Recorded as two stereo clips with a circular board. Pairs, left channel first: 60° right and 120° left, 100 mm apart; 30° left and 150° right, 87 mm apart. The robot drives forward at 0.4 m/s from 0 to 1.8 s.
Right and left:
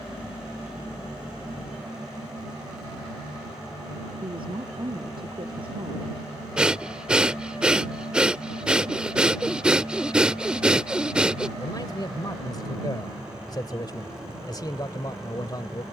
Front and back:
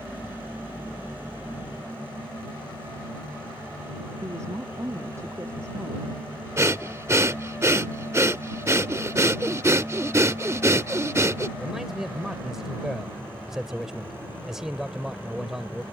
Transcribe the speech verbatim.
He was not only to quit his home. Reminds me of Martin, Mister Girl, said Sir Richmond, as he and Doctor Martineau went on to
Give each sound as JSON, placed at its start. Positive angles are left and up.
{"t": 4.2, "sound": "a woman speaking", "azimuth_deg": 155}
{"t": 6.6, "sound": "breathing", "azimuth_deg": -165}
{"t": 11.6, "sound": "a man speaking", "azimuth_deg": -70}